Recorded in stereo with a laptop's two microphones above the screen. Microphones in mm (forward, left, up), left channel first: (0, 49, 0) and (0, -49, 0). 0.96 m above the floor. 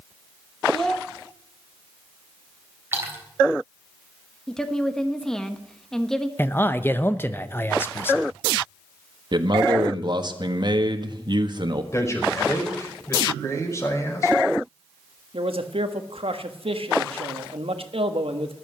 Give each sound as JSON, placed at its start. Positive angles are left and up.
{"t": 0.7, "sound": "a child speaking", "side_deg": 5, "distance_m": 1.1}
{"t": 2.9, "sound": "a splash", "side_deg": -25, "distance_m": 3.5}
{"t": 4.5, "sound": "a woman speaking", "side_deg": 5, "distance_m": 1.5}
{"t": 6.4, "sound": "a man speaking", "side_deg": 20, "distance_m": 0.7}
{"t": 9.3, "sound": "a man speaking", "side_deg": -50, "distance_m": 1.6}
{"t": 11.9, "sound": "a man speaking", "side_deg": 30, "distance_m": 5.0}
{"t": 15.3, "sound": "a man speaking", "side_deg": -70, "distance_m": 1.4}